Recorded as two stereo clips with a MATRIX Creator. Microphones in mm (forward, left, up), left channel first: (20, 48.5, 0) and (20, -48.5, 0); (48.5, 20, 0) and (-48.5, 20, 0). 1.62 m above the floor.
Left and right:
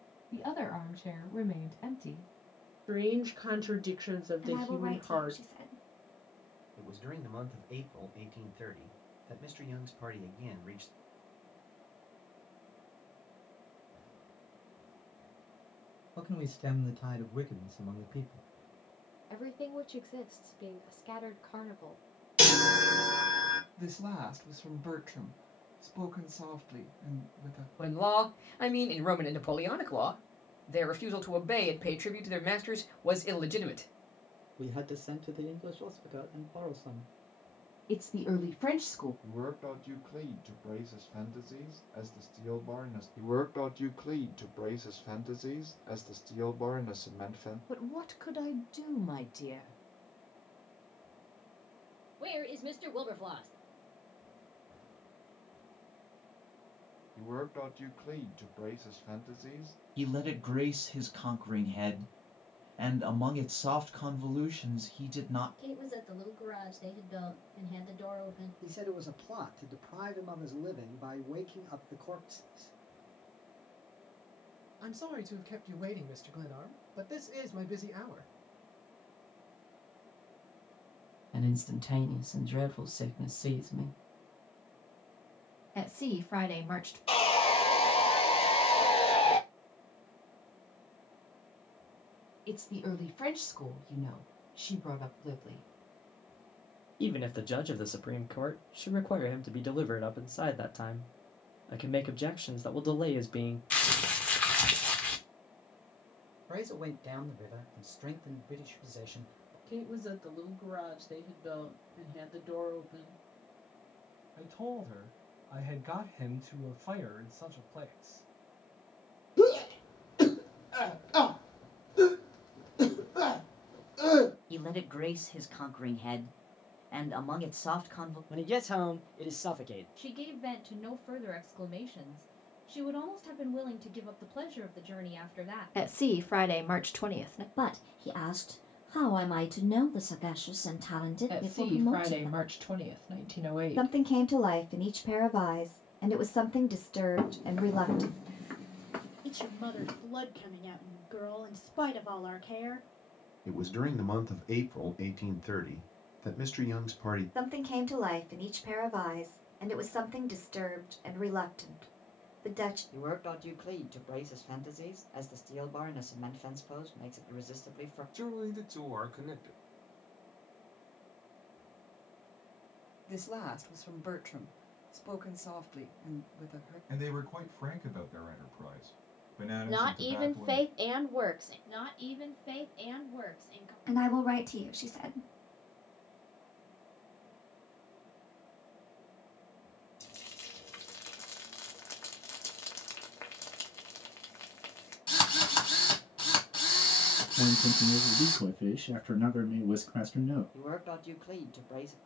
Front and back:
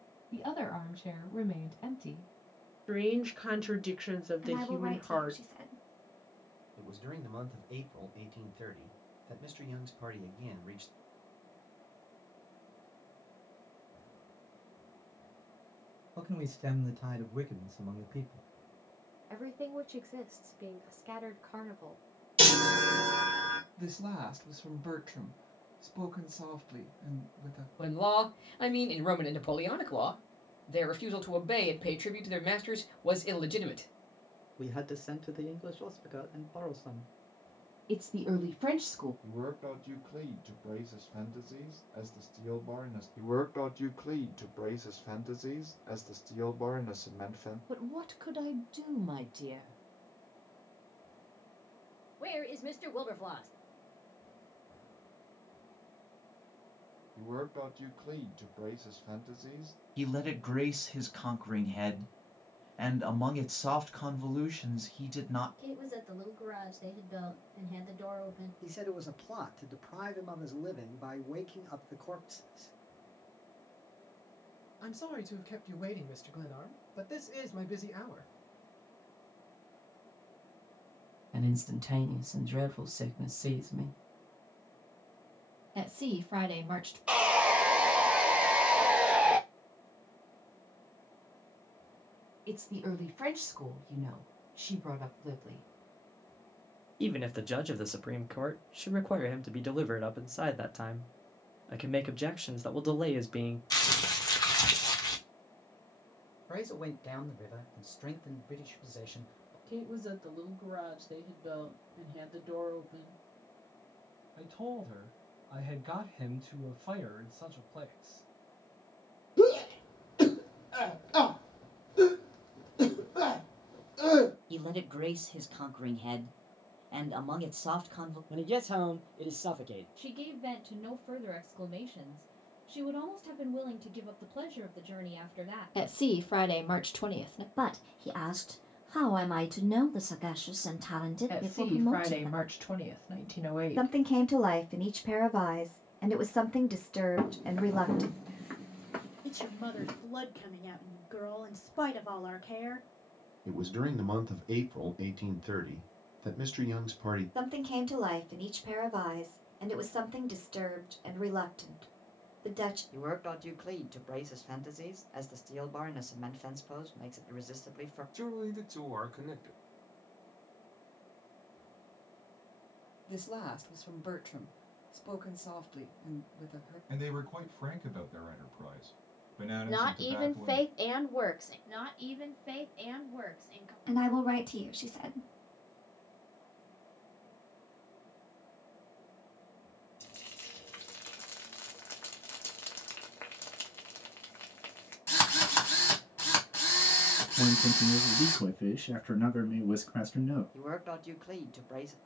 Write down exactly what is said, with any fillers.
The other armchair remained empty. Strange contradictions of the human heart. She said. It was during the month of April, eighteen thirty, that Mister Young's party again reached... How can we stem the tide of wickedness among the people? Everything which exists being a scattered carnival. This last was from Bertram, spoken softly and with a... When law, I mean in Roman and Napoleonic law, their refusal to obey and pay tribute to their masters was illegitimate. We had to send to the English Ospika and borrow some. It's the early French school. He worked out Euclid to praise his fantasies as the steel bar in a... He worked out Euclid to praise his fantasies as the steel bar in a cement fence. But what could I do, my dear? Where is Mister Wilberfloss? He worked out Euclid to praise his fantasies. He let it grace his conquering head, and among its soft convolutions he did not... Kate was at the little garage they had built and had the door open. He said it was a plot to deprive him of his living by waking up the corpses. I'm sorry to have kept you waiting, Mister Glenarm, but this is my busy hour. An instantaneous and dreadful sickness seized me. At sea, Friday marched... It's the early French school, you know, she brought up glibly. Even if the judge of the Supreme Court should require him to be delivered up inside that time, I can make objections that will delay his being... Fraser went down the river and strengthened British possession. Kate was at the little garage they had built and had the door open. I told her I had got him to a fire in such a place. He let it grace his conquering head, and among its soft convol... When he gets home, it is suffocated. She gave vent to no further exclamations. She would almost have been willing to give up the pleasure of the journey after that. At sea, Friday, March twentieth. But, he asked, how am I to know the sagacious and talented At before sea, Friday, them? March twentieth, nineteen oh eight. Something came to life in each pair of eyes, and it was something disturbed and reluctant. It's your mother's blood coming out, you girl, in spite of all our care. It was during the month of April, eighteen thirty, that Mister Young's party... Something came to life in each pair of eyes, and it was something disturbed and reluctant. The Dutch... He worked out Euclid to praise his fantasies, as the steel bar in a cement fence post makes it irresistibly firm. Surely the two are connected. This last was from Bertram, spoken softly and with a... And they were quite frank about their enterprise. Bananas Not and even faith and, and works. Not even faith and works. In and I will write to you, she said. One thinking it was a decoy fish after another may whisk past her nose. He worked out Euclid to praise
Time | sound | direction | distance
0.3 | a woman speaking | 40° left | 1.1 m
2.9 | a woman speaking | 100° right | 0.6 m
4.4 | a woman speaking | 105° left | 1.0 m
6.8 | a man speaking | 165° right | 1.1 m
16.2 | a man speaking | 125° left | 1.3 m
19.3 | a woman speaking | 115° left | 0.7 m
22.4 | a chime | 165° right | 1.0 m
23.8 | a woman speaking | 155° right | 1.5 m
27.8 | a man speaking | 25° left | 0.8 m
34.6 | a man speaking | 80° right | 0.8 m
37.9 | a woman speaking | 150° left | 0.6 m
39.2 | a man speaking | straight behind | 0.8 m
43.2 | a man speaking | 55° left | 0.8 m
47.7 | a woman speaking | 140° left | 0.6 m
52.2 | a woman speaking | 65° right | 0.7 m
57.2 | a man speaking | 160° left | 0.7 m
60.0 | a man speaking | 90° right | 1.1 m
65.6 | a woman speaking | 115° left | 1.4 m
68.6 | a man speaking | 90° right | 0.8 m
74.8 | a man speaking | 50° right | 0.8 m
81.3 | a man speaking | 125° left | 1.4 m
85.8 | a woman speaking | 155° left | 1.1 m
87.1 | sawing | 100° left | 0.5 m
92.5 | a woman speaking | 115° left | 1.4 m
97.0 | a man speaking | 95° left | 0.7 m
103.7 | crumpling | 20° left | 0.6 m
106.5 | a man speaking | 60° right | 0.7 m
109.7 | a woman speaking | 155° right | 1.3 m
114.4 | a man speaking | 150° right | 1.4 m
119.4 | a shout | 40° left | 0.7 m
124.5 | a man speaking | 165° left | 0.6 m
128.3 | a man speaking | 175° left | 0.5 m
130.0 | a woman speaking | straight behind | 0.7 m
135.8 | a woman speaking | 20° left | 0.5 m
137.6 | a woman speaking | 95° left | 0.6 m
141.3 | a woman speaking | 70° right | 0.9 m
143.8 | a woman speaking | 80° left | 0.5 m
147.2 | footsteps | 35° left | 1.6 m
149.2 | a woman speaking | 55° left | 0.7 m
153.4 | a man speaking | 145° left | 0.9 m
157.3 | a woman speaking | 160° right | 1.1 m
162.9 | a man speaking | 90° left | 0.8 m
168.1 | a man speaking | 135° right | 0.9 m
173.1 | a woman speaking | 30° left | 0.8 m
176.9 | a man speaking | 155° right | 1.5 m
179.7 | a woman speaking | 45° right | 0.5 m
181.7 | a woman speaking | 105° left | 1.2 m
183.9 | a woman speaking | 30° left | 0.9 m
190.0 | frying | 45° left | 0.5 m
195.1 | a drill | 65° left | 1.1 m
197.4 | a man speaking | 75° right | 1.3 m
200.5 | a man speaking | 90° left | 0.7 m